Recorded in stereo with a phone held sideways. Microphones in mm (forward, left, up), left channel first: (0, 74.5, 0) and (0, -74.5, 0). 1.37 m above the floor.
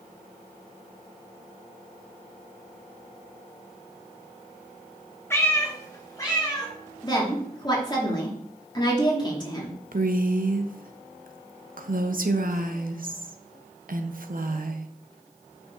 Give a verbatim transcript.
Then, quite suddenly, an idea came to him. Breathe, close your eyes, and fly.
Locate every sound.
5.3 s a cat meowing: 15° left (ahead or behind), 1.3 m; by 6.7 s 25° left (ahead or behind), 2 m
7.0 s a woman speaking: 30° left (ahead or behind), 2.5 m
9.9 s a woman speaking: 70° right (ahead or behind), 0.8 m